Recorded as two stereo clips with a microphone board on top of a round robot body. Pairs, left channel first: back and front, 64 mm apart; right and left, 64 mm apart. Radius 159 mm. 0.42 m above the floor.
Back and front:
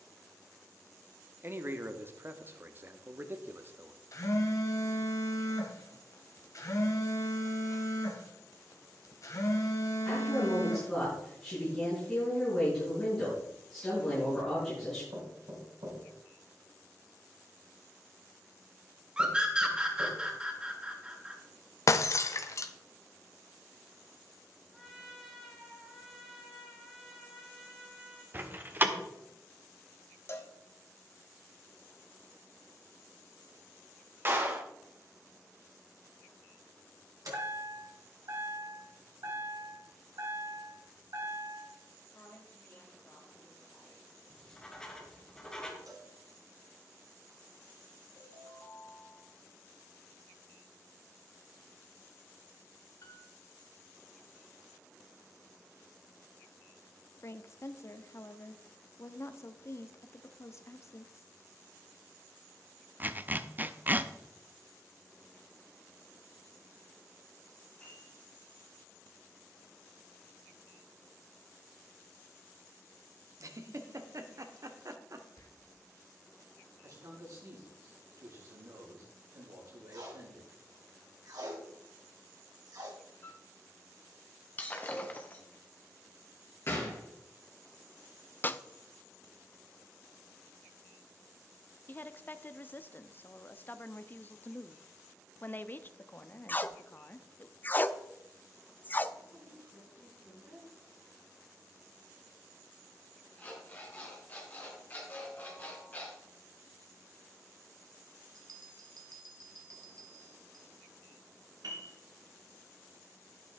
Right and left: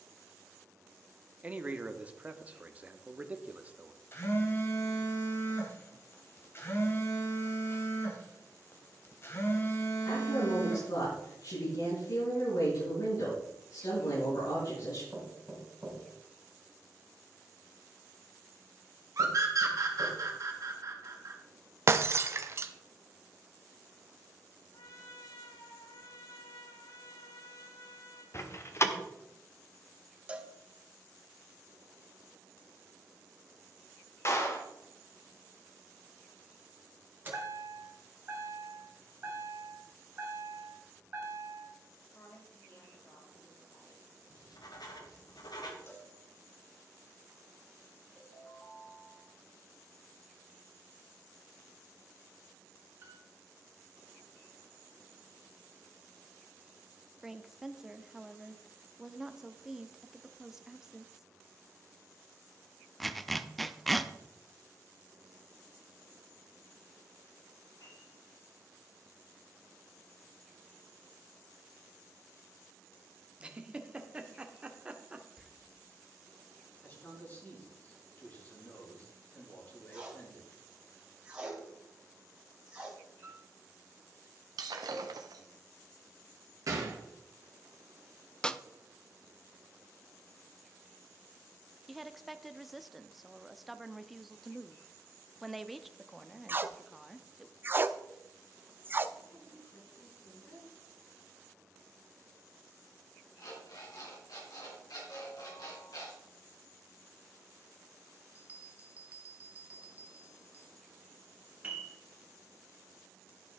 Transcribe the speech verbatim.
Any reader of this preface, for example, ridiculous though. After a moment's thought, she began feeling her way to the window, stumbling over objects as she... Frank Spencer, however, was not so pleased at the proposed absence. Ashtonga sneezes, twitches her nose, and walks away offended. He had expected resistance or a stubborn refusal to move. When they reached the corner and took the car, it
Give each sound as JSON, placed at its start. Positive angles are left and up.
{"t": 1.4, "sound": "a man speaking", "azimuth_deg": 35, "distance_m": 1.3}
{"t": 4.1, "sound": "a phone buzzing", "azimuth_deg": -145, "distance_m": 1.8}
{"t": 10.1, "sound": "a woman speaking", "azimuth_deg": -100, "distance_m": 5.5}
{"t": 15.1, "sound": "knocking", "azimuth_deg": 15, "distance_m": 4.5}
{"t": 19.2, "sound": "a scream", "azimuth_deg": 75, "distance_m": 2.5}
{"t": 21.9, "sound": "breaking glass", "azimuth_deg": 140, "distance_m": 0.7}
{"t": 24.7, "sound": "a trumpet", "azimuth_deg": -85, "distance_m": 5.0}
{"t": 28.3, "sound": "a door slam", "azimuth_deg": -55, "distance_m": 1.5}
{"t": 30.3, "sound": "a cowbell", "azimuth_deg": 155, "distance_m": 1.4}
{"t": 34.2, "sound": "a clap", "azimuth_deg": -50, "distance_m": 2.0}
{"t": 37.2, "sound": "a chime", "azimuth_deg": 30, "distance_m": 2.5}
{"t": 42.1, "sound": "a woman speaking", "azimuth_deg": -130, "distance_m": 3.0}
{"t": 44.3, "sound": "writing", "azimuth_deg": -100, "distance_m": 2.0}
{"t": 45.9, "sound": "a cowbell", "azimuth_deg": -35, "distance_m": 1.2}
{"t": 48.2, "sound": "a ringtone", "azimuth_deg": -160, "distance_m": 4.0}
{"t": 53.0, "sound": "a piano", "azimuth_deg": 145, "distance_m": 2.5}
{"t": 57.2, "sound": "a woman speaking", "azimuth_deg": 170, "distance_m": 1.1}
{"t": 63.0, "sound": "a zipper", "azimuth_deg": 0, "distance_m": 0.8}
{"t": 67.8, "sound": "a piano", "azimuth_deg": -105, "distance_m": 5.5}
{"t": 73.4, "sound": "a giggle", "azimuth_deg": 20, "distance_m": 1.3}
{"t": 75.4, "sound": "a door slam", "azimuth_deg": 180, "distance_m": 2.0}
{"t": 76.8, "sound": "a man speaking", "azimuth_deg": -30, "distance_m": 7.0}
{"t": 79.9, "sound": "tape being pulled", "azimuth_deg": 15, "distance_m": 3.0}
{"t": 83.2, "sound": "a piano", "azimuth_deg": 140, "distance_m": 3.0}
{"t": 84.6, "sound": "breaking glass", "azimuth_deg": 115, "distance_m": 1.0}
{"t": 86.7, "sound": "a gunshot", "azimuth_deg": 130, "distance_m": 2.0}
{"t": 88.4, "sound": "a snare drum", "azimuth_deg": -160, "distance_m": 0.7}
{"t": 91.9, "sound": "a woman speaking", "azimuth_deg": 175, "distance_m": 0.8}
{"t": 96.5, "sound": "tape being pulled", "azimuth_deg": 130, "distance_m": 0.8}
{"t": 99.3, "sound": "a woman speaking", "azimuth_deg": -50, "distance_m": 7.0}
{"t": 103.4, "sound": "an alarm clock", "azimuth_deg": -115, "distance_m": 3.5}
{"t": 105.1, "sound": "a ringtone", "azimuth_deg": -120, "distance_m": 4.5}
{"t": 108.3, "sound": "a bell", "azimuth_deg": 25, "distance_m": 1.1}
{"t": 111.6, "sound": "a piano", "azimuth_deg": 20, "distance_m": 2.0}